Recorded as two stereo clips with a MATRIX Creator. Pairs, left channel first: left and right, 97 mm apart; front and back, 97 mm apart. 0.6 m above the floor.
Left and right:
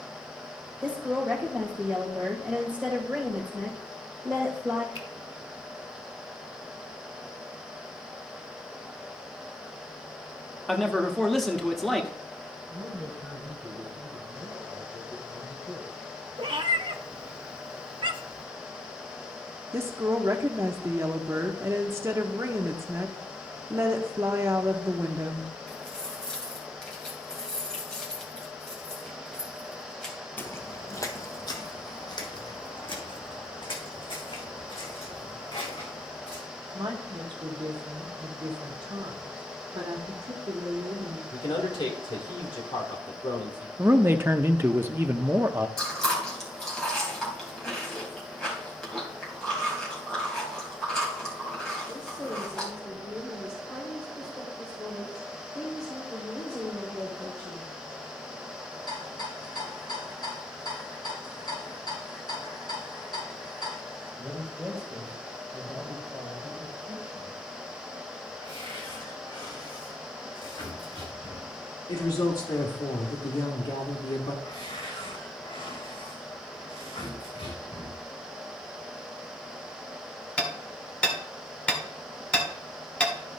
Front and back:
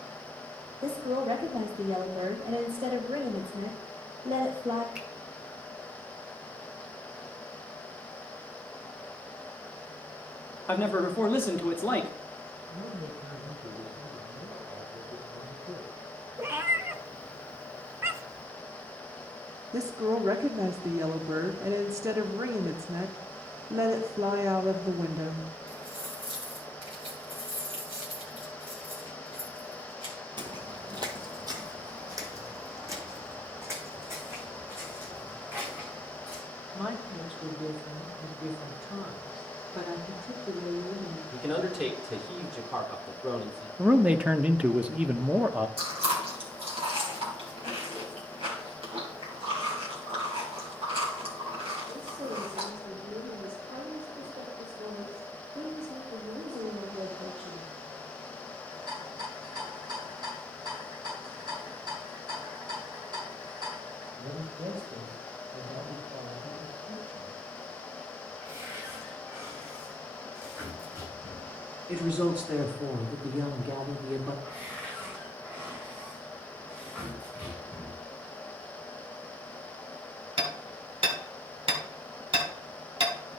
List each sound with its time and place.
0.8 s a woman speaking: 165° right, 3 m
5.0 s a finger snap: 95° left, 1.5 m
10.7 s a man speaking: 5° left, 1.0 m
12.7 s a man speaking: 165° left, 2 m
16.4 s a cat meowing: 120° right, 0.6 m
19.7 s a woman speaking: 140° right, 0.8 m
25.7 s keys jangling: 175° left, 3 m
30.4 s footsteps: 155° left, 1.0 m; by 36.4 s 115° left, 4.5 m
36.7 s a woman speaking: 110° right, 1.3 m
41.3 s a man speaking: 95° left, 1.9 m
43.8 s a man speaking: 120° right, 0.6 m
45.8 s chewing: 175° left, 3.5 m
51.9 s a woman speaking: 165° left, 2.5 m
58.7 s a rattle: 135° left, 4.5 m
64.2 s a man speaking: 165° right, 2 m
68.4 s a cupboard door: 115° left, 2.5 m
71.9 s a woman speaking: 110° left, 1.6 m
74.4 s a cupboard door: 110° left, 5.5 m
80.4 s hammering: 170° left, 1.8 m